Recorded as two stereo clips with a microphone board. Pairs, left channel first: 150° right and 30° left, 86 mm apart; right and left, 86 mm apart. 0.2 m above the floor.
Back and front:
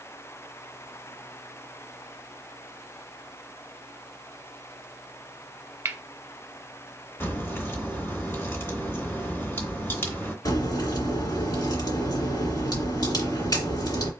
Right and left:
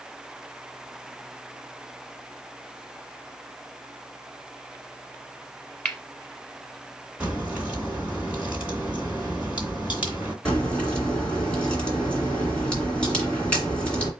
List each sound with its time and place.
5.8 s cutlery clinking: 15° right, 0.9 m
7.2 s a crack: 165° left, 2 m
10.4 s a crack: 165° right, 2.5 m